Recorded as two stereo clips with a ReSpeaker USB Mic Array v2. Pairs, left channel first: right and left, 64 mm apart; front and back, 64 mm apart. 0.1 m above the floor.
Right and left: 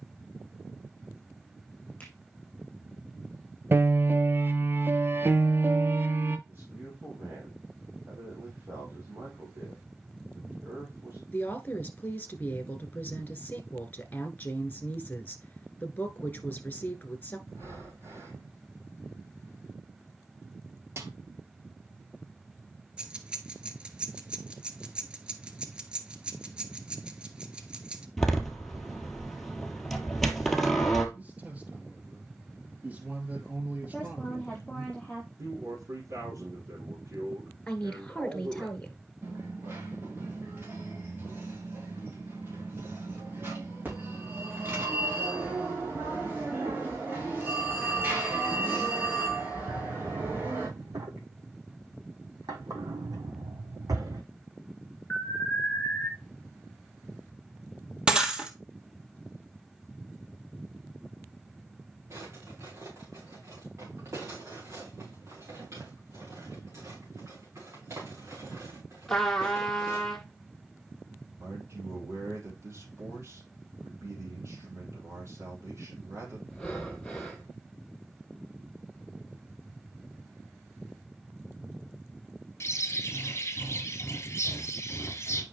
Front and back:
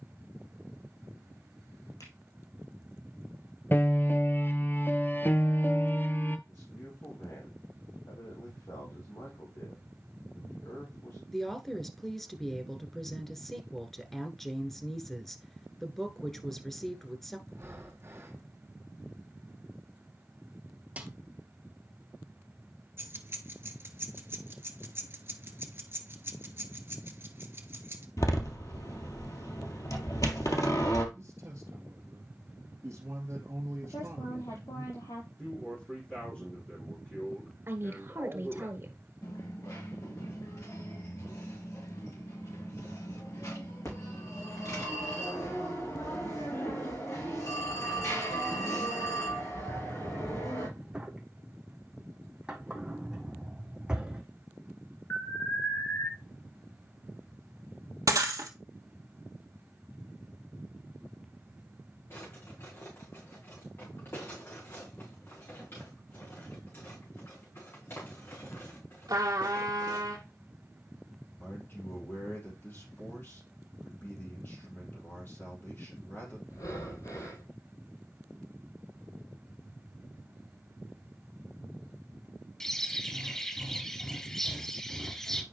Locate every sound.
2.0 s a finger snap: 20° right, 4.5 m
3.7 s a piano: 45° left, 0.6 m
6.5 s a man speaking: 30° left, 4.5 m
11.3 s a woman speaking: 80° right, 1.2 m
17.5 s breathing: 135° left, 2.5 m
21.0 s a snare drum: 115° left, 1.1 m
23.0 s keys jangling: 155° left, 1.2 m
28.2 s a door slam: 5° right, 1.6 m
31.1 s a man speaking: 145° left, 2.0 m
33.8 s a woman speaking: 20° right, 5.5 m
35.4 s a man speaking: 65° left, 4 m
37.7 s a woman speaking: 165° right, 1.5 m
39.2 s a dropped coin: 35° left, 4.5 m
43.9 s a phone ringing: 25° left, 5.5 m
49.7 s a drawer: 100° left, 1.4 m
55.1 s an alarm: 35° right, 2 m
58.1 s breaking glass: 165° left, 1.4 m
62.1 s a drawer: 50° left, 3.5 m
69.1 s a trumpet: 175° right, 1.3 m
71.4 s a man speaking: 50° left, 3.5 m
76.5 s breathing: 10° right, 3 m
82.6 s a bird: 75° right, 1.3 m